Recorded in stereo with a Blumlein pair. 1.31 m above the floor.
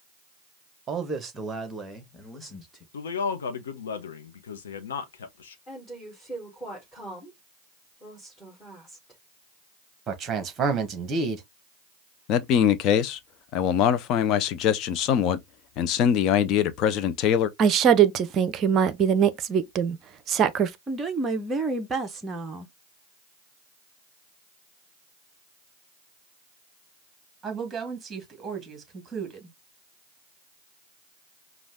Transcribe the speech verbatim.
All this the lad lay and listened to. So they all got a good leathering because they had not kept the sh- And do you feel quite calm? Rostov asked. For transferment, indeed. That being the case, I will modify my suggestion somewhat and send the idea to President Taylor. I shuddered to think who might be the next victim. Sacrifice. I'm doing my very best now. I will go and see if the orgy is concluded.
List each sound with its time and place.
0.9 s a man speaking: 20° right, 1.0 m; by 2.8 s 5° left, 2 m
2.9 s a man speaking: 65° left, 0.8 m
5.7 s a woman speaking: 10° left, 3 m
10.1 s a man speaking: 20° right, 1.3 m
12.3 s a man speaking: 35° left, 0.6 m
17.6 s a woman speaking: 30° right, 0.7 m
20.9 s a woman speaking: 15° right, 0.7 m
27.4 s a woman speaking: 10° right, 2 m